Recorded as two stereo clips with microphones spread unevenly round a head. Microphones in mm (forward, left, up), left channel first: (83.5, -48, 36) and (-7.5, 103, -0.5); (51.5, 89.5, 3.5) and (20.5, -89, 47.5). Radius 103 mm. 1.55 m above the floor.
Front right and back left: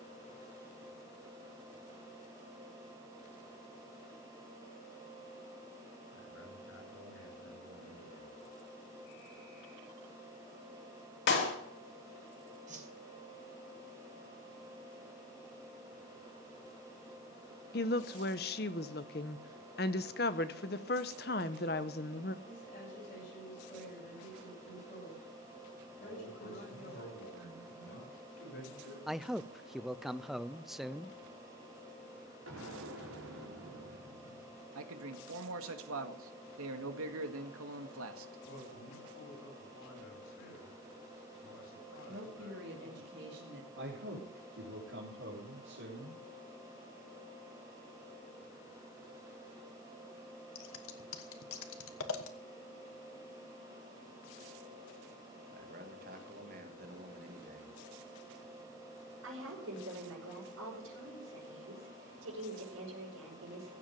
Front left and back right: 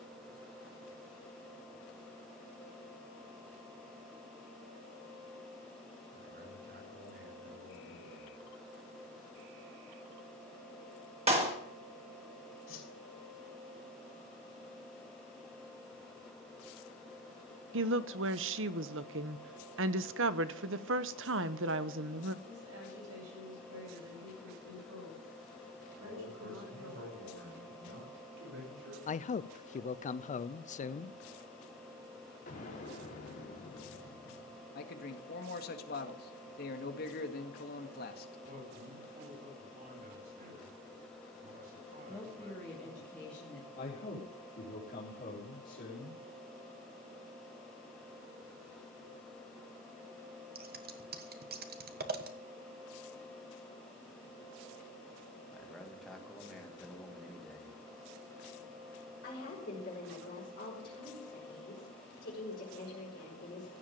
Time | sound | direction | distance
6.1 | a man speaking | 70° right | 9 m
11.3 | a clap | 45° right | 3 m
12.7 | a whoosh | 70° left | 3 m
17.7 | a woman speaking | 100° right | 0.8 m
22.4 | a woman speaking | 115° right | 8 m
26.0 | a man speaking | 90° right | 5 m
29.1 | a man speaking | 35° left | 0.6 m
32.5 | an explosion | 135° left | 3.5 m
34.8 | a man speaking | 130° left | 1.8 m
38.5 | a man speaking | 60° right | 6 m
42.1 | a woman speaking | 165° left | 2.5 m
43.8 | a man speaking | 130° left | 4 m
50.5 | scissors | 65° right | 1.4 m
55.5 | a man speaking | 170° left | 2 m
59.2 | a woman speaking | 125° left | 6 m